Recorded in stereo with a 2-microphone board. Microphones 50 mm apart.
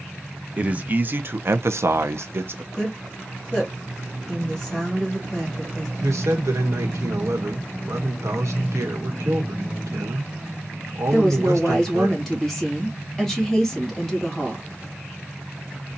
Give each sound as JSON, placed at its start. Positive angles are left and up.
{"t": 0.6, "sound": "a man speaking", "side_deg": -30, "distance_m": 0.9}
{"t": 2.7, "sound": "a woman speaking", "side_deg": 5, "distance_m": 2.5}
{"t": 6.0, "sound": "a man speaking", "side_deg": -80, "distance_m": 1.1}
{"t": 11.1, "sound": "a woman speaking", "side_deg": 10, "distance_m": 1.7}